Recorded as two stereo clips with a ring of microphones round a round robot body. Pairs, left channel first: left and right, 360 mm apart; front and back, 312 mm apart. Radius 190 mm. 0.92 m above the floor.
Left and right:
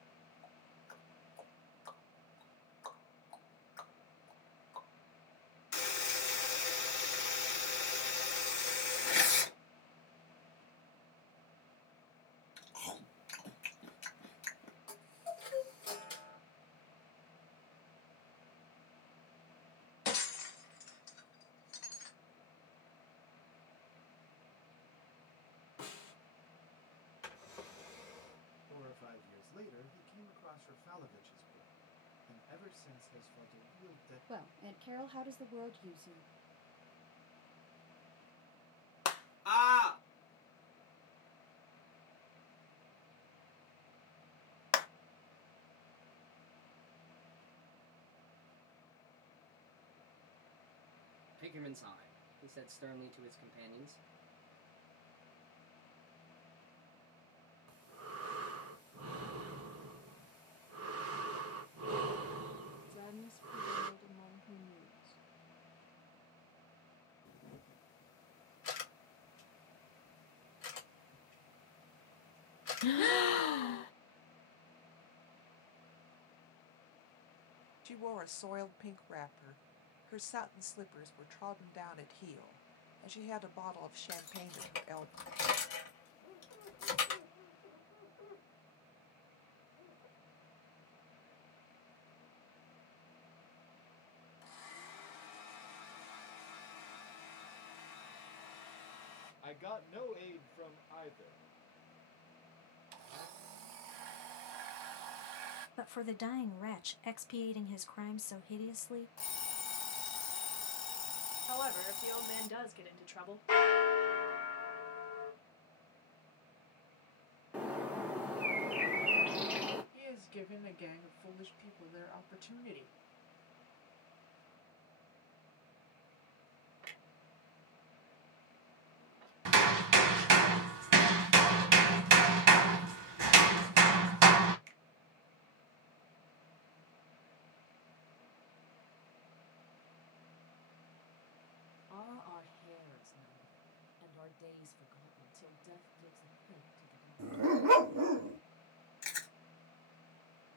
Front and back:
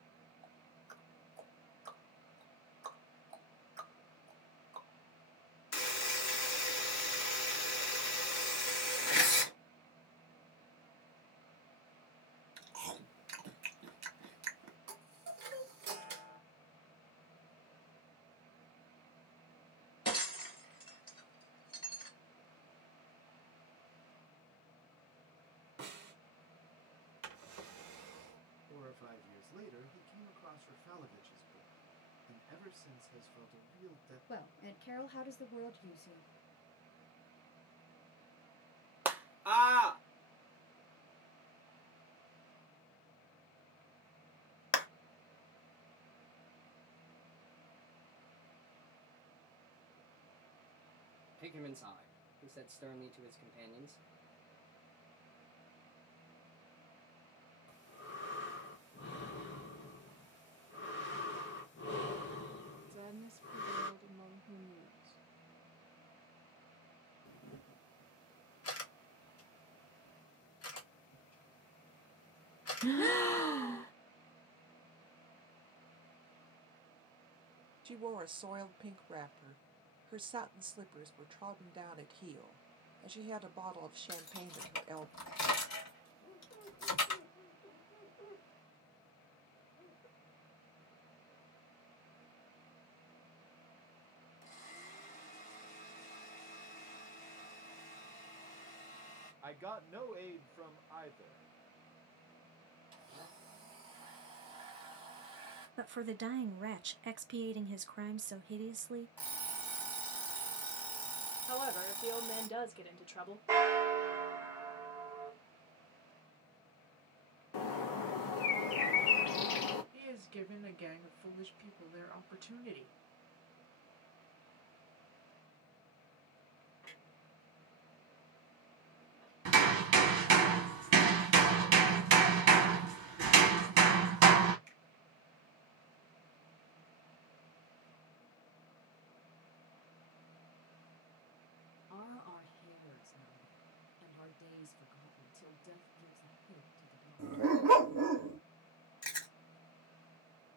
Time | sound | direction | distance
0.4 | ticking | 115° left | 1.3 m
5.7 | a buzzer | 35° left | 1.2 m
12.6 | chewing | 160° left | 1.2 m
14.9 | a chime | 160° left | 0.7 m
20.1 | breaking glass | 70° left | 1.3 m
25.8 | a snare drum | 135° left | 1.3 m
27.2 | a drawer | 170° left | 0.8 m
28.7 | a man speaking | 150° left | 1.5 m
34.3 | a woman speaking | 25° right | 0.6 m
39.0 | a scream | 100° left | 1.1 m
44.7 | a clap | 55° left | 0.7 m
51.4 | a man speaking | 100° right | 0.7 m
57.7 | breathing | 50° right | 0.7 m
62.9 | a woman speaking | 140° left | 0.7 m
67.2 | a camera shutter | 40° left | 1.1 m
72.8 | a gasp | 80° left | 0.6 m
77.8 | a woman speaking | 105° left | 0.7 m
84.1 | keys jangling | 40° left | 1.2 m
86.2 | a squeak | 55° left | 0.7 m
94.4 | a blender | 65° left | 1.6 m
99.4 | a man speaking | 110° left | 0.8 m
102.9 | a blender | 105° right | 0.5 m
105.8 | a woman speaking | 125° left | 0.7 m
109.2 | an alarm clock | 85° left | 1.3 m
111.5 | a woman speaking | 75° left | 1.3 m
113.5 | a bell | 105° left | 0.7 m
117.5 | a bird | 5° right | 0.6 m
119.9 | a woman speaking | 130° left | 1.3 m
126.8 | a clunk | 80° right | 0.6 m
129.4 | hammering | 125° right | 0.9 m
134.7 | a finger snap | 110° right | 0.9 m
141.9 | a woman speaking | 50° left | 0.8 m
147.2 | a dog barking | 135° right | 0.7 m
149.0 | chewing | 75° left | 1.5 m